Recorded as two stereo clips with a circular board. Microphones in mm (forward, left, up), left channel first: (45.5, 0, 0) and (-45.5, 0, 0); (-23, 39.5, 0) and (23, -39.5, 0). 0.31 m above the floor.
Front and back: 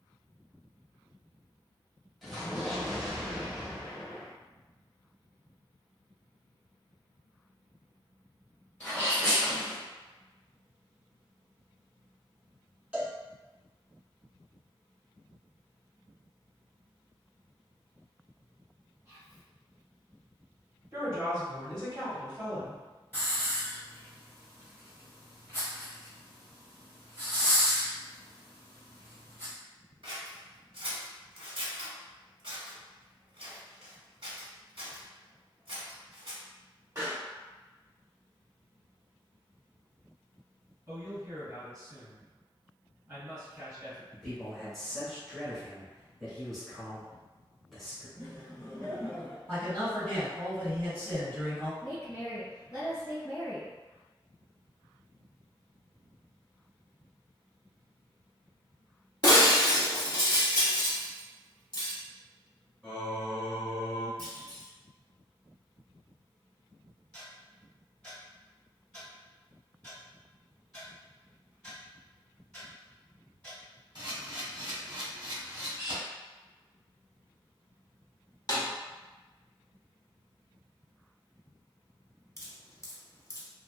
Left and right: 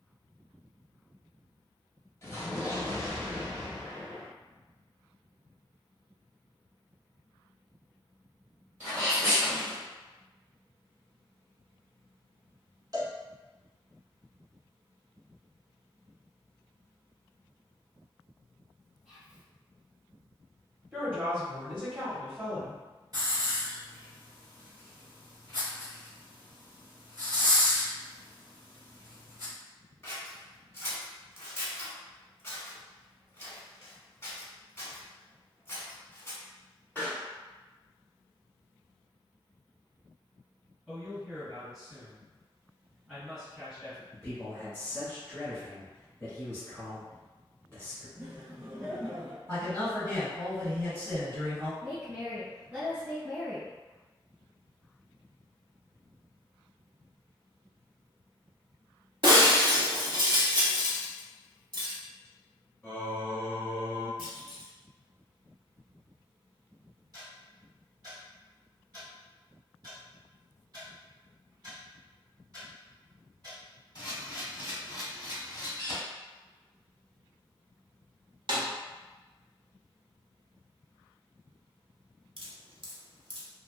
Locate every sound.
2.2 s an explosion: 90° left, 0.7 m
8.8 s a sneeze: 40° right, 1.5 m
12.9 s a cowbell: 105° right, 0.9 m
19.1 s whispering: 140° right, 1.1 m
20.9 s a woman speaking: 135° right, 1.5 m
23.1 s a hiss: 55° right, 1.5 m
30.0 s scissors: 175° right, 0.9 m
37.0 s a pop: straight behind, 1.5 m
40.9 s a man speaking: 145° right, 1.9 m
44.1 s a man speaking: 90° left, 1.1 m
48.2 s laughter: 95° right, 0.9 m
49.5 s a man speaking: 65° right, 2.0 m
51.8 s a woman speaking: 5° left, 1.5 m
59.2 s breaking glass: 35° right, 0.7 m
62.8 s singing: 85° left, 1.3 m
64.2 s a clunk: 140° right, 1.5 m
67.1 s ticking: 70° right, 1.8 m
74.0 s a camera shutter: 160° left, 1.0 m
78.5 s a snare drum: 40° right, 0.6 m
82.4 s dripping: 55° right, 0.6 m